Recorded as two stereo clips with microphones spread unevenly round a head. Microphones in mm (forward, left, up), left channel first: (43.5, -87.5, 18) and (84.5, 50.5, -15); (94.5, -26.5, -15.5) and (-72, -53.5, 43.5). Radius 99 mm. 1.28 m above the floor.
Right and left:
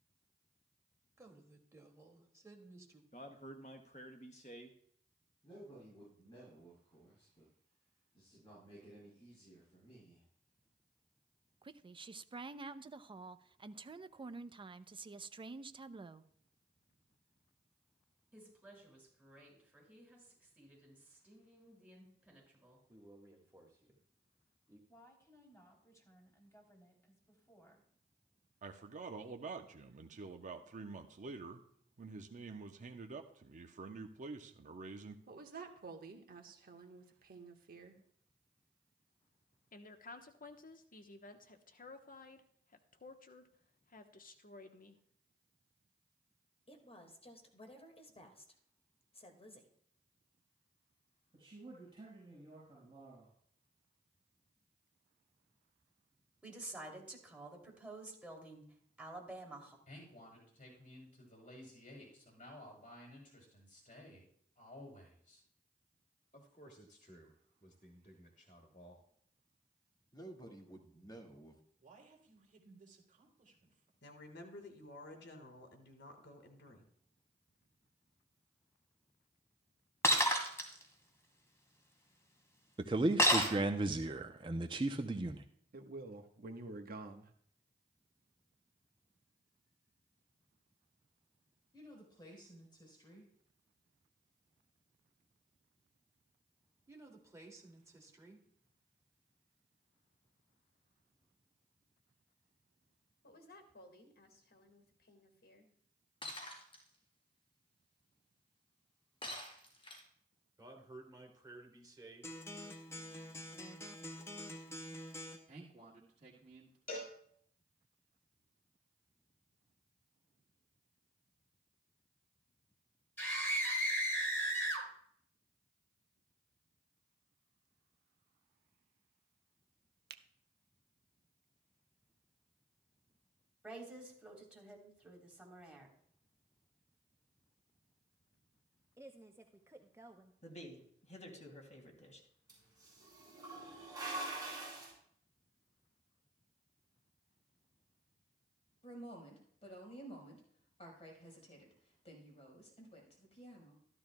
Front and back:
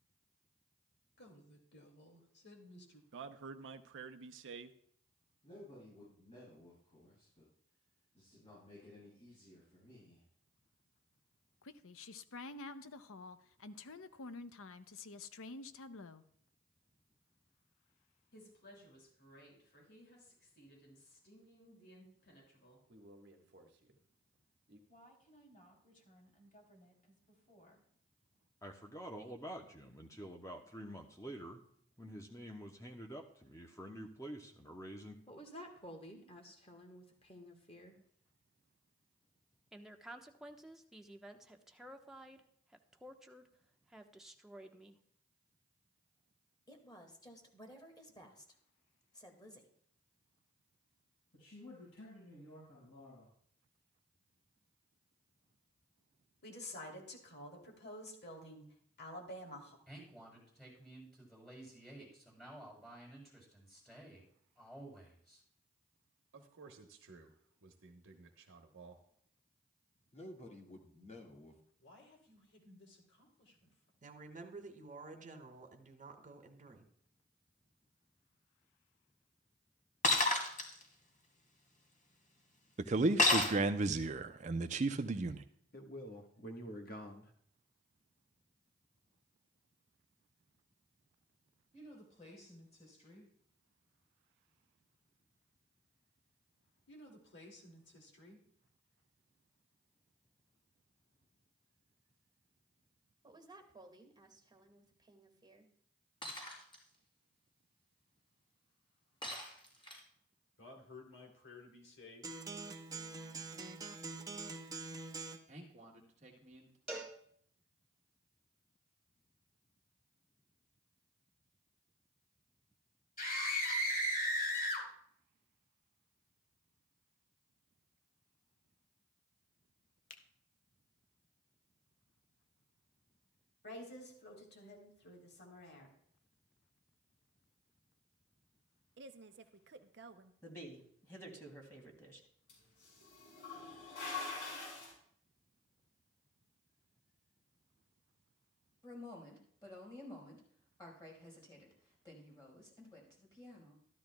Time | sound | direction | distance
1.2 | a woman speaking | 5° left | 2.5 m
3.1 | a man speaking | 165° right | 0.7 m
5.4 | a man speaking | 45° right | 8 m
11.6 | a woman speaking | 15° left | 0.7 m
18.3 | a woman speaking | 5° right | 6.5 m
22.9 | a man speaking | 150° left | 1.5 m
24.9 | a woman speaking | 35° right | 3.5 m
28.6 | a man speaking | 70° left | 0.8 m
35.3 | a woman speaking | 65° left | 1.5 m
39.7 | a woman speaking | 80° right | 1.2 m
46.7 | a woman speaking | 55° right | 2 m
51.3 | a man speaking | 15° left | 5 m
56.4 | a woman speaking | 5° right | 3 m
59.9 | a man speaking | 75° right | 7 m
66.3 | a man speaking | 165° right | 1.1 m
70.1 | a man speaking | 45° right | 2 m
71.8 | a man speaking | 40° left | 3 m
74.0 | a woman speaking | 120° right | 1.7 m
80.0 | breaking glass | 45° right | 2.5 m
82.8 | a man speaking | 130° left | 0.6 m
85.7 | a man speaking | 55° left | 1.4 m
91.7 | a woman speaking | 45° right | 4 m
96.9 | a woman speaking | straight ahead | 2.5 m
103.2 | a woman speaking | 100° right | 2 m
106.2 | breaking glass | 60° right | 4 m
110.6 | a man speaking | 5° left | 3 m
112.2 | a guitar | 155° right | 0.7 m
115.5 | a man speaking | 130° left | 1.7 m
116.9 | a cowbell | 85° right | 5.5 m
123.2 | a scream | 30° right | 5 m
130.1 | a finger snap | 60° left | 0.6 m
133.6 | a woman speaking | 10° right | 3.5 m
139.0 | a woman speaking | 150° left | 0.7 m
140.4 | a man speaking | 65° right | 3 m
142.5 | a toilet flushing | 10° left | 5.5 m
148.8 | a woman speaking | 60° right | 5 m